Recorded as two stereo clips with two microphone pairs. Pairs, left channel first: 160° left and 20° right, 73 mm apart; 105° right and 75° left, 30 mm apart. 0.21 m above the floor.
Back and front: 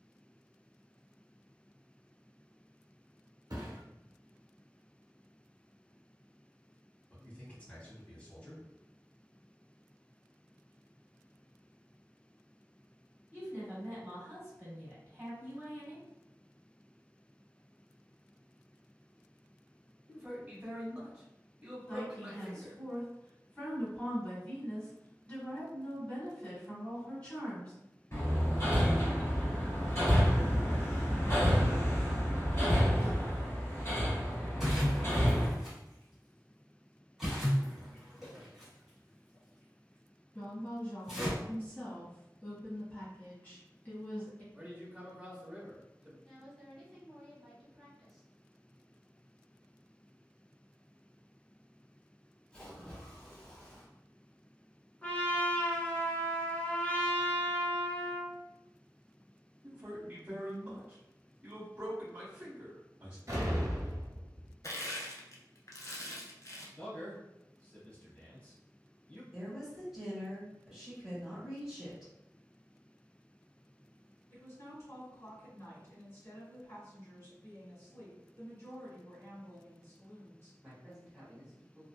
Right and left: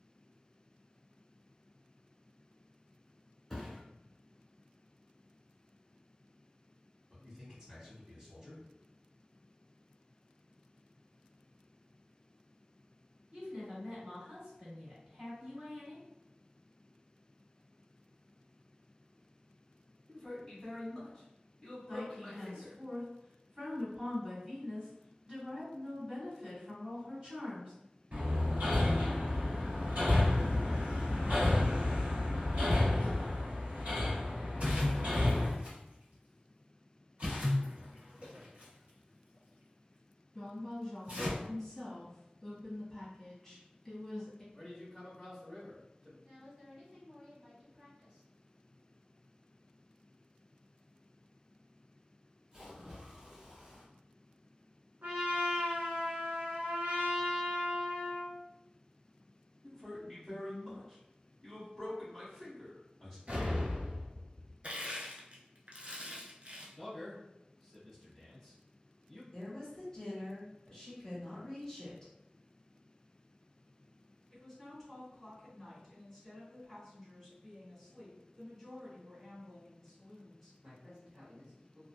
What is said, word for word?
But you think it's nicer to be a soldier? You've never met my husband yet, have you, Annie? You've hurt me very much. You have broken my finger. Henceforth, frowned upon by Venus, derived no benefit from all her charms. Don Valjean himself opened the package. It was a... Where did you come across the river? Now, is there anything more you'd like to practice? You've hurt me very much. You have broken my finger. Dogger, said Mister Dance. You... There was the dinner, but she could not reach it. It was now twelve o'clock at night, and instead of the passengers being asleep, the majority were ambling in the saloons. My present happiness equal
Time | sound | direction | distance
3.5 | a thud | 20° right | 0.9 m
7.1 | a man speaking | 110° left | 1.0 m
13.3 | a woman speaking | 45° left | 1.9 m
20.1 | a man speaking | 55° right | 1.3 m
21.9 | a woman speaking | 95° left | 1.9 m
28.1 | hammering | 110° left | 1.7 m
34.6 | a splash | 65° left | 1.4 m
40.4 | a woman speaking | 165° right | 1.2 m
44.5 | a man speaking | 30° right | 1.3 m
46.2 | a woman speaking | 65° left | 1.0 m
52.5 | a splash | 100° left | 1.0 m
55.0 | a trumpet | 90° left | 0.8 m
59.6 | a man speaking | 10° right | 1.0 m
63.3 | an explosion | 20° left | 0.9 m
64.6 | crushing | 120° left | 0.6 m
66.8 | a man speaking | 150° left | 1.0 m
69.3 | a woman speaking | 95° right | 1.6 m
74.3 | a woman speaking | 145° left | 1.6 m
80.6 | a man speaking | 35° left | 1.3 m